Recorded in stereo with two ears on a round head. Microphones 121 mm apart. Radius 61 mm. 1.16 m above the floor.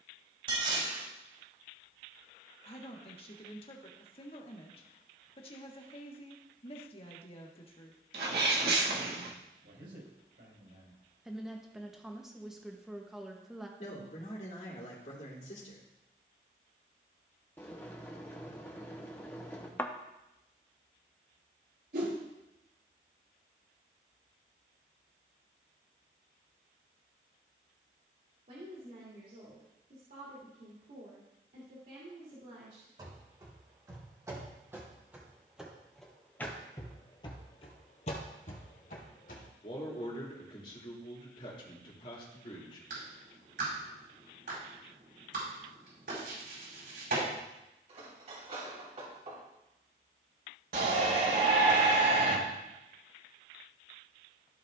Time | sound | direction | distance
0.5 | dishes clattering | 40° right (ahead or behind) | 4 m
2.6 | a woman speaking | 45° left (ahead or behind) | 1.5 m
8.1 | a sneeze | 80° right | 2 m
9.6 | a man speaking | 80° right | 4.5 m
11.2 | a woman speaking | centre (ahead or behind) | 1.0 m
13.8 | a man speaking | 60° left (ahead or behind) | 3 m
17.6 | boiling | 15° left (ahead or behind) | 1.3 m
19.8 | a thud | 15° left (ahead or behind) | 0.7 m
21.9 | a whoosh | 75° right (ahead or behind) | 4 m
28.5 | a woman speaking | 60° right (ahead or behind) | 2.5 m
33.0 | running footsteps | 30° right (ahead or behind) | 4 m
39.6 | a man speaking | 40° left (ahead or behind) | 3 m
42.9 | a clap | 85° right | 5 m
47.9 | cutlery clinking | 50° right (ahead or behind) | 3 m
50.7 | a shout | 80° right | 3.5 m